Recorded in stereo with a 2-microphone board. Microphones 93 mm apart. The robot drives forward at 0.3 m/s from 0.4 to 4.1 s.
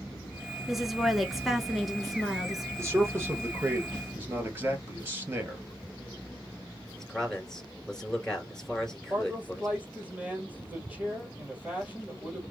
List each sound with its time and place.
0.7 s a woman speaking: 5° right (ahead or behind), 1.1 m; by 2.7 s centre (ahead or behind), 1.4 m
2.8 s a man speaking: 30° right (ahead or behind), 1.8 m; by 5.6 s 25° right (ahead or behind), 2 m
7.0 s a man speaking: 10° left (ahead or behind), 1.9 m
9.1 s a man speaking: 15° right (ahead or behind), 3 m